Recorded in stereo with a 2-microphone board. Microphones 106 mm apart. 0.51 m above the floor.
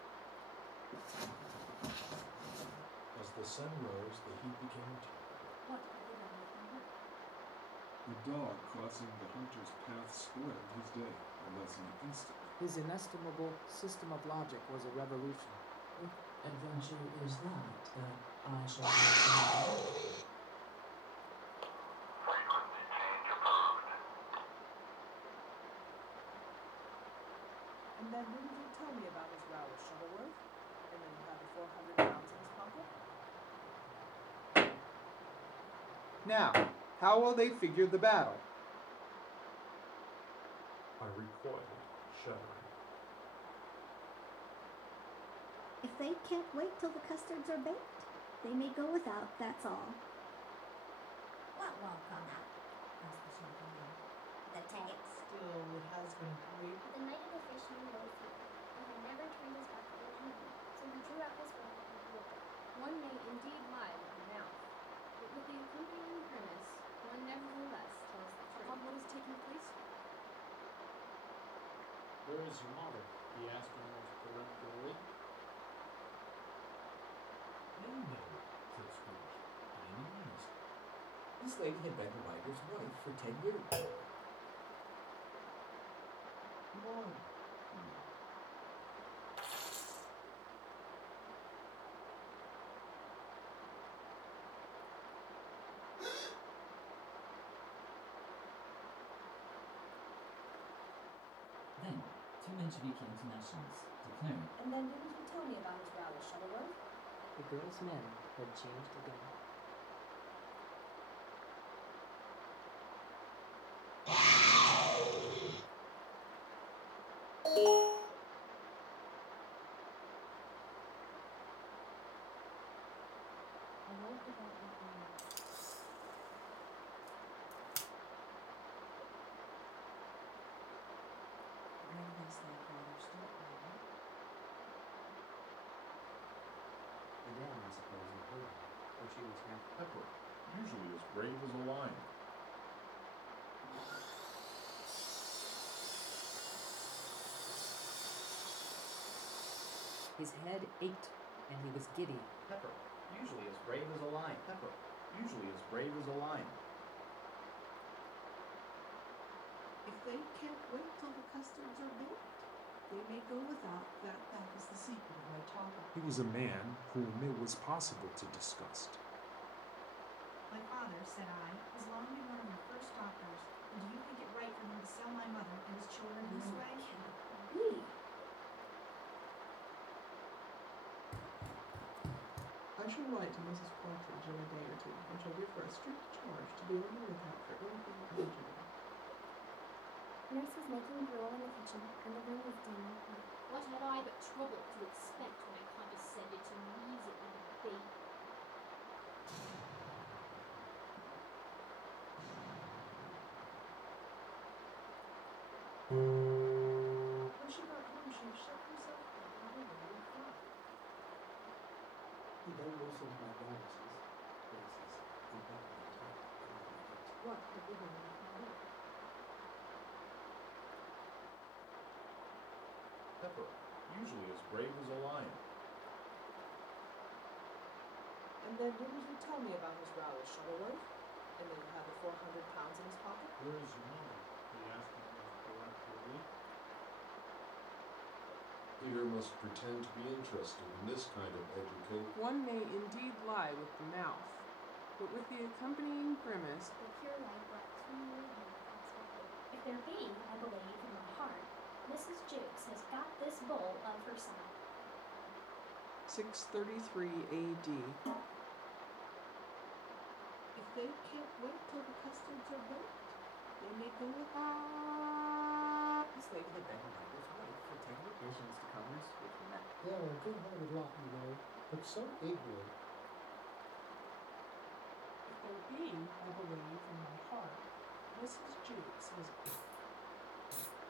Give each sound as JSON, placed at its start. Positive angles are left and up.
{"t": 0.9, "sound": "scissors", "side_deg": -40, "distance_m": 2.5}
{"t": 3.1, "sound": "a man speaking", "side_deg": -60, "distance_m": 1.8}
{"t": 5.6, "sound": "a woman speaking", "side_deg": -60, "distance_m": 3.0}
{"t": 8.1, "sound": "a man speaking", "side_deg": -20, "distance_m": 5.5}
{"t": 12.6, "sound": "a man speaking", "side_deg": 40, "distance_m": 0.8}
{"t": 16.0, "sound": "a woman speaking", "side_deg": 40, "distance_m": 1.8}
{"t": 18.8, "sound": "a scream", "side_deg": 40, "distance_m": 0.8}
{"t": 21.6, "sound": "a man speaking", "side_deg": -60, "distance_m": 1.7}
{"t": 28.0, "sound": "a woman speaking", "side_deg": -25, "distance_m": 1.2}
{"t": 32.0, "sound": "hammering", "side_deg": -20, "distance_m": 0.5}
{"t": 36.2, "sound": "a woman speaking", "side_deg": 20, "distance_m": 0.9}
{"t": 41.0, "sound": "a man speaking", "side_deg": 50, "distance_m": 2.5}
{"t": 45.8, "sound": "a woman speaking", "side_deg": 25, "distance_m": 0.7}
{"t": 51.5, "sound": "a woman speaking", "side_deg": -25, "distance_m": 2.5}
{"t": 55.0, "sound": "a woman speaking", "side_deg": -55, "distance_m": 3.0}
{"t": 56.8, "sound": "a woman speaking", "side_deg": 25, "distance_m": 1.4}
{"t": 62.8, "sound": "a woman speaking", "side_deg": -20, "distance_m": 1.2}
{"t": 68.5, "sound": "a woman speaking", "side_deg": -25, "distance_m": 0.9}
{"t": 72.3, "sound": "a man speaking", "side_deg": 55, "distance_m": 1.1}
{"t": 77.8, "sound": "a man speaking", "side_deg": -60, "distance_m": 3.0}
{"t": 81.4, "sound": "a man speaking", "side_deg": -55, "distance_m": 2.0}
{"t": 83.7, "sound": "a clunk", "side_deg": -20, "distance_m": 1.7}
{"t": 86.7, "sound": "a man speaking", "side_deg": -30, "distance_m": 3.5}
{"t": 89.4, "sound": "a dropped coin", "side_deg": -55, "distance_m": 4.5}
{"t": 96.0, "sound": "a gasp", "side_deg": -30, "distance_m": 3.5}
{"t": 101.8, "sound": "a man speaking", "side_deg": -55, "distance_m": 4.5}
{"t": 104.6, "sound": "a woman speaking", "side_deg": 40, "distance_m": 2.0}
{"t": 107.4, "sound": "a man speaking", "side_deg": 35, "distance_m": 0.8}
{"t": 114.1, "sound": "a scream", "side_deg": 65, "distance_m": 2.0}
{"t": 117.5, "sound": "an alarm", "side_deg": -40, "distance_m": 4.5}
{"t": 123.8, "sound": "a woman speaking", "side_deg": -30, "distance_m": 5.5}
{"t": 125.2, "sound": "tape being pulled", "side_deg": 30, "distance_m": 1.3}
{"t": 131.8, "sound": "a woman speaking", "side_deg": -35, "distance_m": 3.0}
{"t": 137.2, "sound": "a man speaking", "side_deg": -5, "distance_m": 1.2}
{"t": 139.8, "sound": "a man speaking", "side_deg": -45, "distance_m": 2.5}
{"t": 143.6, "sound": "sawing", "side_deg": -35, "distance_m": 3.0}
{"t": 150.2, "sound": "a man speaking", "side_deg": -25, "distance_m": 0.9}
{"t": 152.5, "sound": "a man speaking", "side_deg": 10, "distance_m": 1.9}
{"t": 154.5, "sound": "a man speaking", "side_deg": 30, "distance_m": 1.5}
{"t": 159.9, "sound": "a woman speaking", "side_deg": -35, "distance_m": 5.0}
{"t": 164.3, "sound": "a woman speaking", "side_deg": -40, "distance_m": 3.5}
{"t": 165.9, "sound": "a man speaking", "side_deg": -30, "distance_m": 0.8}
{"t": 170.5, "sound": "a woman speaking", "side_deg": -50, "distance_m": 5.0}
{"t": 176.2, "sound": "a woman speaking", "side_deg": -35, "distance_m": 2.5}
{"t": 181.1, "sound": "running footsteps", "side_deg": 60, "distance_m": 1.2}
{"t": 182.8, "sound": "a woman speaking", "side_deg": -50, "distance_m": 1.9}
{"t": 188.1, "sound": "a whoosh", "side_deg": -35, "distance_m": 4.0}
{"t": 190.3, "sound": "a woman speaking", "side_deg": -20, "distance_m": 1.0}
{"t": 193.5, "sound": "a woman speaking", "side_deg": -40, "distance_m": 3.5}
{"t": 199.2, "sound": "an explosion", "side_deg": -50, "distance_m": 4.0}
{"t": 205.9, "sound": "a piano", "side_deg": -55, "distance_m": 1.3}
{"t": 207.4, "sound": "a woman speaking", "side_deg": -10, "distance_m": 1.6}
{"t": 212.4, "sound": "a man speaking", "side_deg": -40, "distance_m": 4.5}
{"t": 217.2, "sound": "a woman speaking", "side_deg": -30, "distance_m": 1.0}
{"t": 223.2, "sound": "a man speaking", "side_deg": -50, "distance_m": 2.5}
{"t": 228.4, "sound": "a woman speaking", "side_deg": -50, "distance_m": 1.4}
{"t": 233.4, "sound": "a man speaking", "side_deg": -25, "distance_m": 4.5}
{"t": 238.8, "sound": "a man speaking", "side_deg": 50, "distance_m": 2.0}
{"t": 242.2, "sound": "a woman speaking", "side_deg": 30, "distance_m": 0.7}
{"t": 246.8, "sound": "a woman speaking", "side_deg": -25, "distance_m": 1.1}
{"t": 249.5, "sound": "a woman speaking", "side_deg": -40, "distance_m": 3.5}
{"t": 256.1, "sound": "a woman speaking", "side_deg": -5, "distance_m": 0.7}
{"t": 258.1, "sound": "a cupboard door", "side_deg": 80, "distance_m": 2.0}
{"t": 260.6, "sound": "a woman speaking", "side_deg": -55, "distance_m": 4.5}
{"t": 264.3, "sound": "a trumpet", "side_deg": -50, "distance_m": 0.8}
{"t": 266.1, "sound": "a man speaking", "side_deg": -30, "distance_m": 1.4}
{"t": 268.2, "sound": "a man speaking", "side_deg": -15, "distance_m": 1.0}
{"t": 269.8, "sound": "a man speaking", "side_deg": 50, "distance_m": 2.0}
{"t": 275.3, "sound": "a woman speaking", "side_deg": -65, "distance_m": 2.5}
{"t": 279.4, "sound": "a dropped coin", "side_deg": -60, "distance_m": 4.5}